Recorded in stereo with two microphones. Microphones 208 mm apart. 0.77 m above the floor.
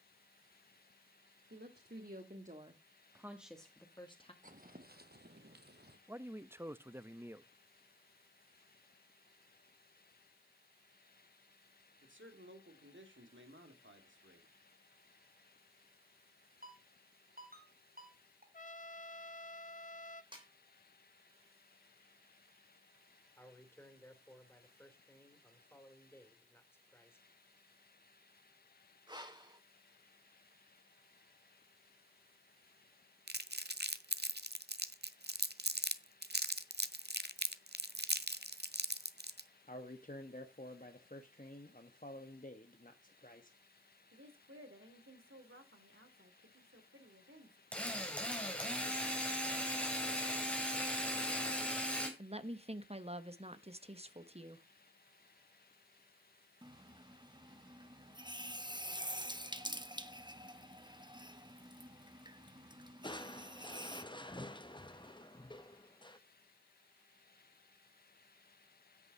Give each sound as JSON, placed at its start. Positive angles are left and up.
{"t": 1.5, "sound": "a woman speaking", "side_deg": -55, "distance_m": 2.0}
{"t": 4.4, "sound": "footsteps", "side_deg": -40, "distance_m": 1.3}
{"t": 6.1, "sound": "a man speaking", "side_deg": -10, "distance_m": 0.5}
{"t": 12.0, "sound": "a man speaking", "side_deg": -65, "distance_m": 2.5}
{"t": 16.6, "sound": "a ringtone", "side_deg": -45, "distance_m": 3.0}
{"t": 18.5, "sound": "a trumpet", "side_deg": 40, "distance_m": 0.7}
{"t": 20.3, "sound": "a snare drum", "side_deg": -25, "distance_m": 3.5}
{"t": 23.4, "sound": "a man speaking", "side_deg": 10, "distance_m": 2.5}
{"t": 29.1, "sound": "breathing", "side_deg": -20, "distance_m": 1.9}
{"t": 33.3, "sound": "crumpling", "side_deg": -50, "distance_m": 1.0}
{"t": 39.7, "sound": "a man speaking", "side_deg": 40, "distance_m": 1.1}
{"t": 44.1, "sound": "a woman speaking", "side_deg": -75, "distance_m": 2.0}
{"t": 47.7, "sound": "a drill", "side_deg": 5, "distance_m": 4.0}
{"t": 52.2, "sound": "a woman speaking", "side_deg": -30, "distance_m": 1.0}
{"t": 56.6, "sound": "a running tap", "side_deg": -20, "distance_m": 0.9}
{"t": 63.0, "sound": "crushing", "side_deg": 20, "distance_m": 0.9}